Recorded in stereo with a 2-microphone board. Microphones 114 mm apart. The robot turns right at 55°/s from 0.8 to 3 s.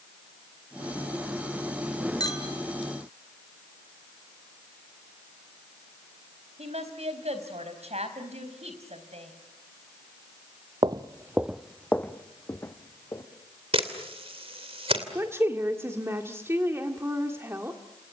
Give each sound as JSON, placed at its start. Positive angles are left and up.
{"t": 2.2, "sound": "a clink", "side_deg": 40, "distance_m": 3.0}
{"t": 6.6, "sound": "a woman speaking", "side_deg": -80, "distance_m": 4.0}
{"t": 10.8, "sound": "footsteps", "side_deg": -45, "distance_m": 0.8}
{"t": 13.7, "sound": "a camera shutter", "side_deg": -60, "distance_m": 2.5}
{"t": 15.2, "sound": "a woman speaking", "side_deg": -25, "distance_m": 1.7}